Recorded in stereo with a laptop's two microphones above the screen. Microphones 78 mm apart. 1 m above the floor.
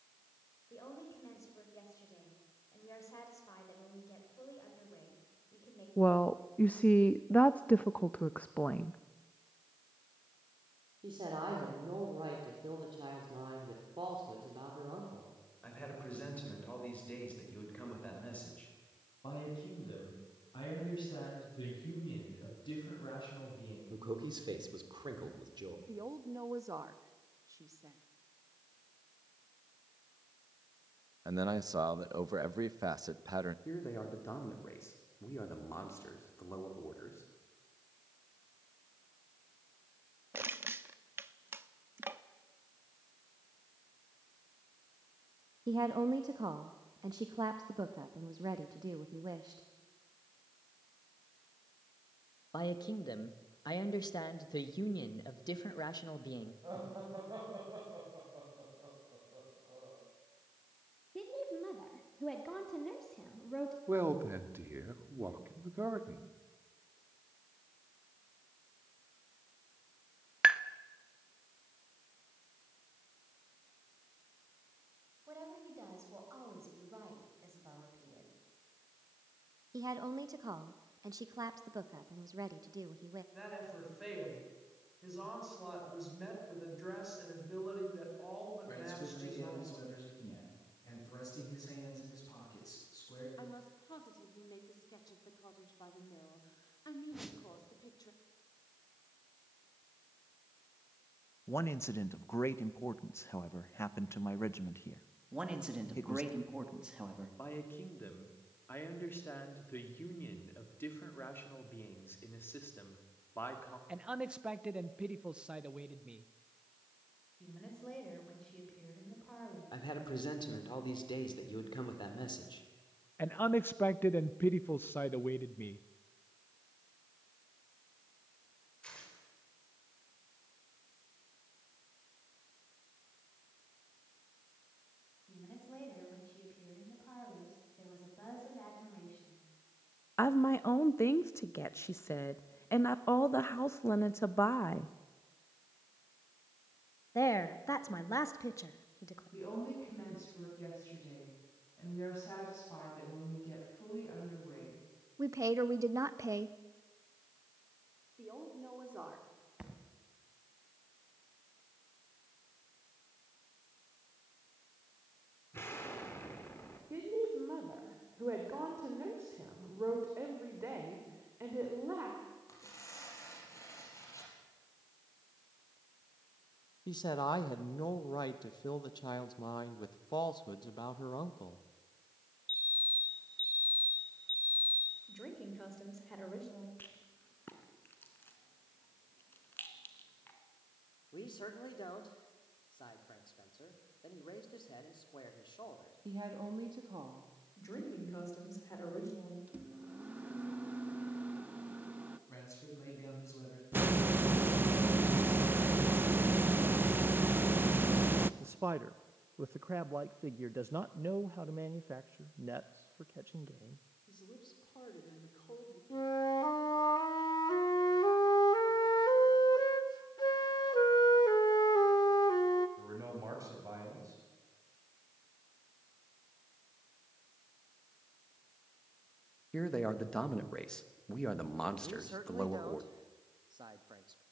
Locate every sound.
0.7 s a woman speaking: 45° left (ahead or behind), 4 m
6.0 s a woman speaking: 20° left (ahead or behind), 0.6 m
11.0 s a man speaking: 80° right, 3 m
15.6 s a man speaking: 20° left (ahead or behind), 5 m
19.2 s a man speaking: 90° left, 7 m
23.9 s a man speaking: 70° right (ahead or behind), 3 m
25.9 s a woman speaking: 45° right (ahead or behind), 1.4 m
31.2 s a man speaking: 55° right (ahead or behind), 0.5 m
33.6 s a man speaking: 35° left (ahead or behind), 2.5 m
40.3 s crushing: 30° right (ahead or behind), 0.8 m
45.7 s a woman speaking: 55° right (ahead or behind), 0.9 m
52.5 s a man speaking: 60° left (ahead or behind), 1.0 m
56.6 s laughter: 60° right (ahead or behind), 6.5 m
61.1 s a woman speaking: 5° left (ahead or behind), 2.5 m
63.9 s a man speaking: 30° right (ahead or behind), 1.9 m
70.4 s tapping: 10° right (ahead or behind), 0.6 m
75.3 s a woman speaking: 35° right (ahead or behind), 6 m
79.7 s a woman speaking: 50° right (ahead or behind), 1.0 m
83.3 s a woman speaking: 5° right (ahead or behind), 6 m
88.7 s a man speaking: 45° left (ahead or behind), 6.5 m
93.4 s a woman speaking: 60° left (ahead or behind), 2.5 m
97.1 s a whoosh: 5° right (ahead or behind), 1.3 m
101.5 s a man speaking: 35° left (ahead or behind), 0.6 m
105.3 s a man speaking: 10° right (ahead or behind), 1.9 m
107.4 s a man speaking: 30° left (ahead or behind), 2 m
113.9 s a man speaking: 10° right (ahead or behind), 0.6 m
117.4 s a woman speaking: 10° left (ahead or behind), 5.5 m
119.7 s a man speaking: 80° left, 2.5 m
123.2 s a man speaking: 25° left (ahead or behind), 0.5 m
128.8 s tearing paper: 10° left (ahead or behind), 5 m
135.3 s a woman speaking: 25° left (ahead or behind), 5 m
140.2 s a woman speaking: 35° left (ahead or behind), 0.7 m
147.2 s a woman speaking: 40° left (ahead or behind), 1.1 m
149.3 s a woman speaking: 35° left (ahead or behind), 5.5 m
155.2 s a woman speaking: 45° right (ahead or behind), 1.1 m
158.2 s a woman speaking: 20° right (ahead or behind), 2.5 m
159.6 s a thud: 15° right (ahead or behind), 2.5 m
165.5 s an explosion: 30° left (ahead or behind), 1.9 m
166.9 s a woman speaking: 35° right (ahead or behind), 3.5 m
172.5 s tearing paper: 40° left (ahead or behind), 5 m
176.9 s a man speaking: 65° left (ahead or behind), 1.0 m
182.5 s a fire alarm: 70° right (ahead or behind), 4.5 m
185.1 s a woman speaking: 5° left (ahead or behind), 4.5 m
186.8 s a rattle: 25° left (ahead or behind), 2.5 m
191.1 s a man speaking: 80° left, 2.5 m
196.1 s a woman speaking: 70° right (ahead or behind), 1.7 m
197.6 s a woman speaking: 45° left (ahead or behind), 4 m
199.5 s a microwave: 20° right (ahead or behind), 1.1 m
202.3 s a man speaking: 40° left (ahead or behind), 7.5 m
203.7 s a hiss: 25° right (ahead or behind), 0.6 m
208.4 s a man speaking: 30° right (ahead or behind), 0.5 m
214.1 s a woman speaking: 80° left, 3.5 m
215.9 s a flute: 65° left (ahead or behind), 1.1 m
222.8 s a man speaking: 45° right (ahead or behind), 7 m
229.5 s a man speaking: 10° left (ahead or behind), 1.5 m
231.8 s a man speaking: 70° right (ahead or behind), 1.3 m